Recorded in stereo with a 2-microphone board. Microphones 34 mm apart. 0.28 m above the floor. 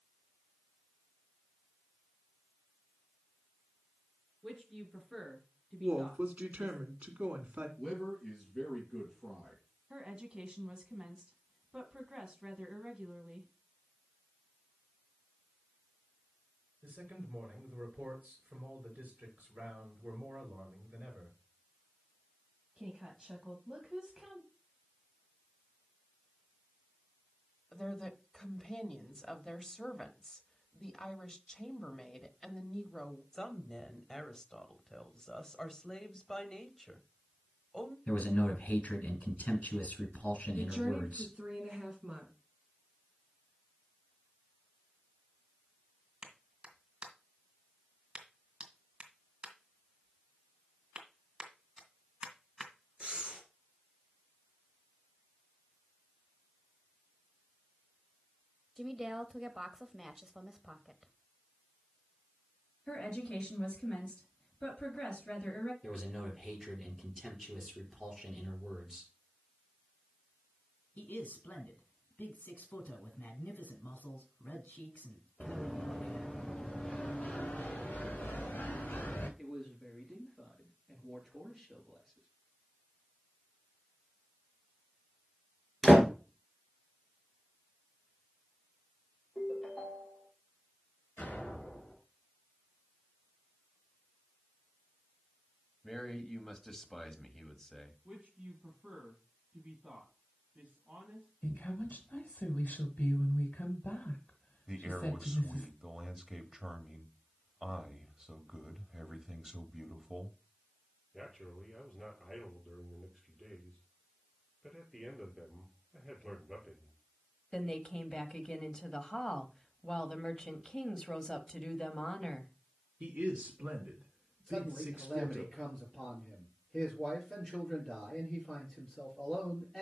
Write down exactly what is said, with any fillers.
Which do you prefer to be Wolf was determined to go and fight. Liver is very good fried. Her education was commenced, but progressed rather irregularly. The second morning, the reports from all the districts round were more alarming than ever. Kennicott chuckled. Look who's come. They're the companions of their servants, the Irish chambermaid and the Negro. Some men, Aristotle tells us, are slaves by nature. Oh. There was a note of hatred and contemptuous repulsion in her words. The journey for three and a half months. Jimmy Dale took a box of matches from his pocket. Her education was commenced, but progressed rather irregularly. There was a note of hatred and contemptuous repulsion in her words. He is splendid. Big six-footer with magnificent muscles, red cheeks, and curly yellow hair. It was very dignified and wore tortoiseshell glasses. Mary, you must despise me, he would say. Which do you prefer to be thought? Dishonest? Think how much nicer we shall be when we come back. The air was sweet, the landscape charming. I, so good, everything so beautiful. Naturally, I was not idle during the next few days. But at the end of them, I had learned nothing. Then they came back again into the hall, while the merchant kings rose up to do them honor. He is splendid. Suddenly calamity comes upon him. His wife and children die, and he finds himself alone.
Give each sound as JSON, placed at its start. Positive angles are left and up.
{"t": 4.4, "sound": "a man speaking", "side_deg": -5, "distance_m": 4.0}
{"t": 5.8, "sound": "a woman speaking", "side_deg": -60, "distance_m": 2.5}
{"t": 7.8, "sound": "a man speaking", "side_deg": 5, "distance_m": 4.5}
{"t": 9.9, "sound": "a woman speaking", "side_deg": -30, "distance_m": 2.0}
{"t": 16.8, "sound": "a man speaking", "side_deg": -55, "distance_m": 5.0}
{"t": 22.8, "sound": "a woman speaking", "side_deg": -25, "distance_m": 2.0}
{"t": 27.7, "sound": "a woman speaking", "side_deg": 20, "distance_m": 1.0}
{"t": 33.3, "sound": "a woman speaking", "side_deg": 20, "distance_m": 1.1}
{"t": 38.1, "sound": "a man speaking", "side_deg": 45, "distance_m": 1.8}
{"t": 40.5, "sound": "a woman speaking", "side_deg": -30, "distance_m": 3.5}
{"t": 46.2, "sound": "a clap", "side_deg": -25, "distance_m": 2.0}
{"t": 53.0, "sound": "breathing", "side_deg": -40, "distance_m": 2.5}
{"t": 58.8, "sound": "a woman speaking", "side_deg": -20, "distance_m": 0.9}
{"t": 62.9, "sound": "a woman speaking", "side_deg": 25, "distance_m": 4.0}
{"t": 65.8, "sound": "a man speaking", "side_deg": -10, "distance_m": 4.5}
{"t": 71.0, "sound": "a man speaking", "side_deg": 55, "distance_m": 2.5}
{"t": 75.4, "sound": "running footsteps", "side_deg": 0, "distance_m": 2.5}
{"t": 79.4, "sound": "a man speaking", "side_deg": 0, "distance_m": 5.0}
{"t": 85.8, "sound": "a door slam", "side_deg": -5, "distance_m": 2.5}
{"t": 89.3, "sound": "a ringtone", "side_deg": 0, "distance_m": 5.0}
{"t": 91.2, "sound": "an explosion", "side_deg": 50, "distance_m": 3.5}
{"t": 95.8, "sound": "a man speaking", "side_deg": 10, "distance_m": 1.5}
{"t": 98.0, "sound": "a man speaking", "side_deg": -35, "distance_m": 2.5}
{"t": 101.4, "sound": "a woman speaking", "side_deg": 50, "distance_m": 1.4}
{"t": 104.7, "sound": "a man speaking", "side_deg": -20, "distance_m": 1.4}
{"t": 111.1, "sound": "a man speaking", "side_deg": -10, "distance_m": 4.5}
{"t": 117.5, "sound": "a woman speaking", "side_deg": 20, "distance_m": 1.1}
{"t": 123.0, "sound": "a man speaking", "side_deg": -60, "distance_m": 1.9}
{"t": 124.5, "sound": "a man speaking", "side_deg": 10, "distance_m": 4.5}